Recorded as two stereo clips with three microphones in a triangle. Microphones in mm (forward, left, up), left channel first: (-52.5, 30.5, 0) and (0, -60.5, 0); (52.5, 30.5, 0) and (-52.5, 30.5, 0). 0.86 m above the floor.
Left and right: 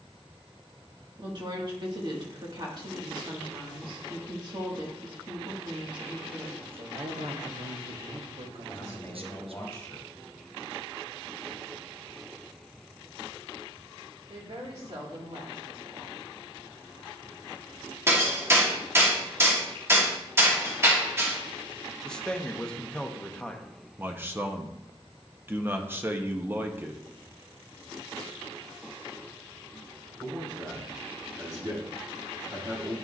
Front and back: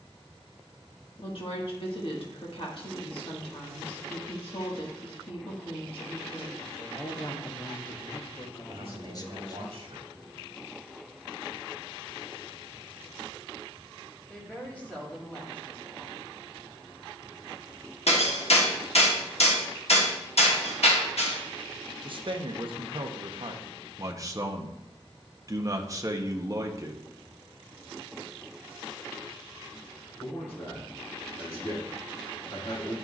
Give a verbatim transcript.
Well, George visited her captivity sometimes and consoled it with simple things that he could. That's an Easter watch. They very seldom left. The Spaniard was compelled to retire. My son, do not say you like it. Who was that? As yet, I had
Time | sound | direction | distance
1.2 | a woman speaking | 20° right | 1.6 m
6.6 | a man speaking | 45° right | 0.9 m
8.7 | a man speaking | straight behind | 1.6 m
14.3 | a woman speaking | 75° right | 1.9 m
18.1 | hammering | 5° left | 1.1 m
22.0 | a man speaking | 160° right | 0.8 m
24.0 | a man speaking | 130° right | 0.6 m
30.2 | a man speaking | 10° right | 3.5 m